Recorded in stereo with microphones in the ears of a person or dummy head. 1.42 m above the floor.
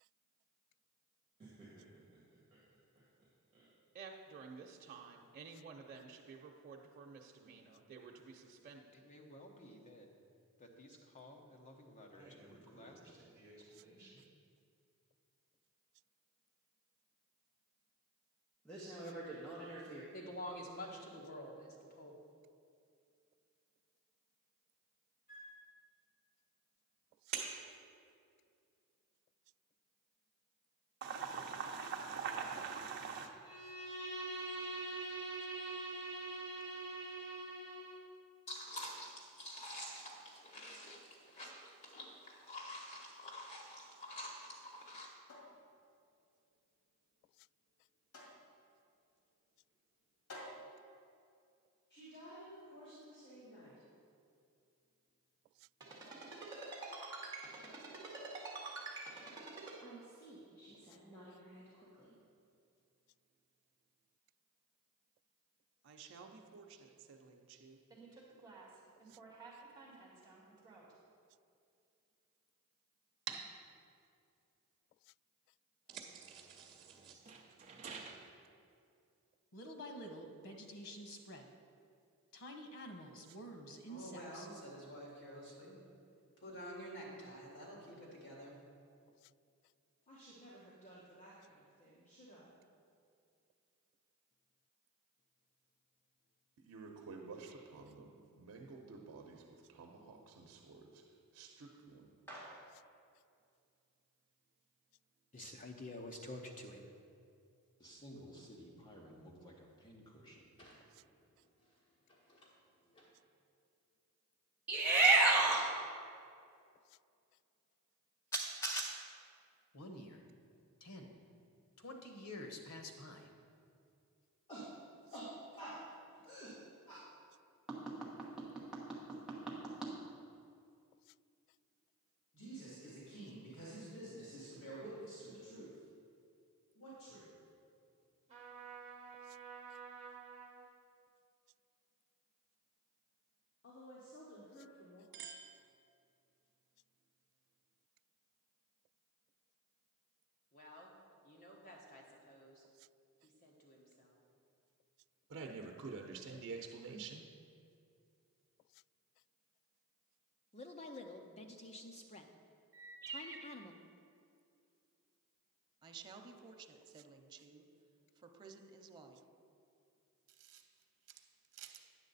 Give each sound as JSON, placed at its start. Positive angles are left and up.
{"t": 1.4, "sound": "laughter", "side_deg": -25, "distance_m": 2.0}
{"t": 4.0, "sound": "a woman speaking", "side_deg": -50, "distance_m": 0.7}
{"t": 8.9, "sound": "a man speaking", "side_deg": 35, "distance_m": 0.9}
{"t": 12.1, "sound": "a man speaking", "side_deg": -20, "distance_m": 3.0}
{"t": 18.6, "sound": "a man speaking", "side_deg": 5, "distance_m": 1.0}
{"t": 20.1, "sound": "a woman speaking", "side_deg": 45, "distance_m": 1.3}
{"t": 25.3, "sound": "a flute", "side_deg": 40, "distance_m": 2.5}
{"t": 27.3, "sound": "breaking glass", "side_deg": -35, "distance_m": 1.3}
{"t": 31.0, "sound": "boiling", "side_deg": -60, "distance_m": 0.8}
{"t": 33.5, "sound": "a violin", "side_deg": 30, "distance_m": 1.7}
{"t": 38.5, "sound": "chewing", "side_deg": 30, "distance_m": 1.0}
{"t": 45.3, "sound": "a cupboard door", "side_deg": 75, "distance_m": 2.0}
{"t": 51.9, "sound": "a woman speaking", "side_deg": 55, "distance_m": 3.0}
{"t": 55.8, "sound": "a ringtone", "side_deg": -25, "distance_m": 1.8}
{"t": 59.8, "sound": "a woman speaking", "side_deg": 15, "distance_m": 1.3}
{"t": 65.8, "sound": "a woman speaking", "side_deg": -65, "distance_m": 0.7}
{"t": 67.9, "sound": "a woman speaking", "side_deg": -20, "distance_m": 2.0}
{"t": 73.3, "sound": "tapping", "side_deg": -70, "distance_m": 0.9}
{"t": 75.9, "sound": "a bird", "side_deg": -25, "distance_m": 1.0}
{"t": 77.2, "sound": "a rattle", "side_deg": -35, "distance_m": 0.8}
{"t": 79.5, "sound": "a woman speaking", "side_deg": 75, "distance_m": 0.9}
{"t": 83.9, "sound": "a man speaking", "side_deg": 55, "distance_m": 2.5}
{"t": 90.1, "sound": "a woman speaking", "side_deg": 35, "distance_m": 1.2}
{"t": 96.6, "sound": "a man speaking", "side_deg": -75, "distance_m": 0.8}
{"t": 102.3, "sound": "a gunshot", "side_deg": 10, "distance_m": 1.4}
{"t": 105.3, "sound": "a man speaking", "side_deg": 35, "distance_m": 0.7}
{"t": 107.8, "sound": "a man speaking", "side_deg": 20, "distance_m": 1.3}
{"t": 110.6, "sound": "a sliding door", "side_deg": 30, "distance_m": 1.3}
{"t": 114.7, "sound": "a shout", "side_deg": -10, "distance_m": 1.5}
{"t": 118.3, "sound": "a camera shutter", "side_deg": 15, "distance_m": 0.6}
{"t": 119.7, "sound": "a man speaking", "side_deg": 80, "distance_m": 1.0}
{"t": 124.5, "sound": "a shout", "side_deg": 25, "distance_m": 1.9}
{"t": 127.7, "sound": "tapping", "side_deg": -5, "distance_m": 1.1}
{"t": 132.3, "sound": "a man speaking", "side_deg": 70, "distance_m": 2.5}
{"t": 138.3, "sound": "a trumpet", "side_deg": -35, "distance_m": 1.5}
{"t": 143.6, "sound": "a woman speaking", "side_deg": 55, "distance_m": 1.1}
{"t": 145.1, "sound": "a clink", "side_deg": -55, "distance_m": 1.4}
{"t": 150.5, "sound": "a woman speaking", "side_deg": 40, "distance_m": 1.4}
{"t": 155.3, "sound": "a man speaking", "side_deg": -75, "distance_m": 0.7}
{"t": 160.5, "sound": "a woman speaking", "side_deg": 30, "distance_m": 0.6}
{"t": 162.7, "sound": "a bird", "side_deg": -20, "distance_m": 0.6}
{"t": 165.8, "sound": "a woman speaking", "side_deg": -25, "distance_m": 0.7}
{"t": 170.3, "sound": "a camera shutter", "side_deg": -80, "distance_m": 0.9}